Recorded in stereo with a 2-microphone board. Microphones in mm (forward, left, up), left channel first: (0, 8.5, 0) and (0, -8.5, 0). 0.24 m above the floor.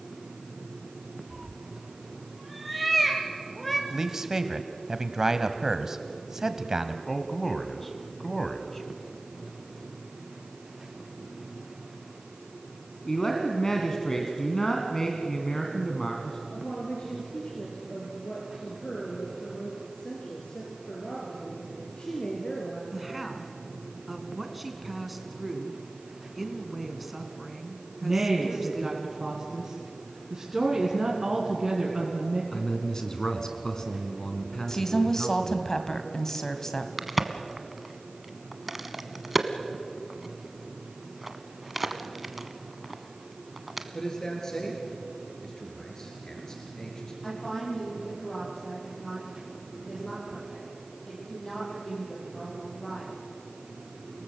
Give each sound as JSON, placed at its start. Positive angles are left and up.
{"t": 1.3, "sound": "a cat meowing", "side_deg": -15, "distance_m": 3.5}
{"t": 3.9, "sound": "a man speaking", "side_deg": -25, "distance_m": 1.4}
{"t": 7.1, "sound": "a man speaking", "side_deg": 10, "distance_m": 1.2}
{"t": 13.1, "sound": "a man speaking", "side_deg": 30, "distance_m": 2.0}
{"t": 16.5, "sound": "a woman speaking", "side_deg": 75, "distance_m": 3.5}
{"t": 22.9, "sound": "a woman speaking", "side_deg": -10, "distance_m": 2.5}
{"t": 28.0, "sound": "a woman speaking", "side_deg": -30, "distance_m": 3.0}
{"t": 32.5, "sound": "a man speaking", "side_deg": 40, "distance_m": 2.5}
{"t": 34.7, "sound": "a woman speaking", "side_deg": 25, "distance_m": 1.9}
{"t": 37.0, "sound": "a crack", "side_deg": -5, "distance_m": 1.3}
{"t": 43.9, "sound": "a man speaking", "side_deg": 30, "distance_m": 4.0}
{"t": 47.2, "sound": "a woman speaking", "side_deg": 40, "distance_m": 9.5}